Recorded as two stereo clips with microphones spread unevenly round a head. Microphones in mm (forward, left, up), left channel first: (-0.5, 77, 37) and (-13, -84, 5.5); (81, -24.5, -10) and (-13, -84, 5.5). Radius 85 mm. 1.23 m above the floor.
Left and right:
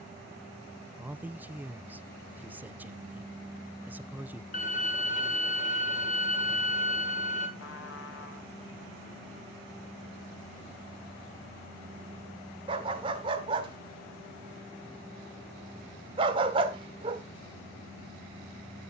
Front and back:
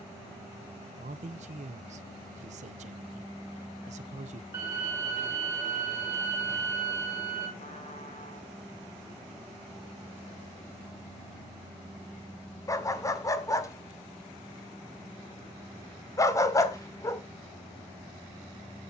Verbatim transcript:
All these years, he said gently, I suppose you...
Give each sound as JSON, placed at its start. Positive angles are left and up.
{"t": 1.0, "sound": "a man speaking", "azimuth_deg": -165, "distance_m": 0.7}
{"t": 4.5, "sound": "a violin", "azimuth_deg": 135, "distance_m": 1.6}
{"t": 7.6, "sound": "a trumpet", "azimuth_deg": 90, "distance_m": 2.0}
{"t": 12.7, "sound": "a dog barking", "azimuth_deg": -30, "distance_m": 1.3}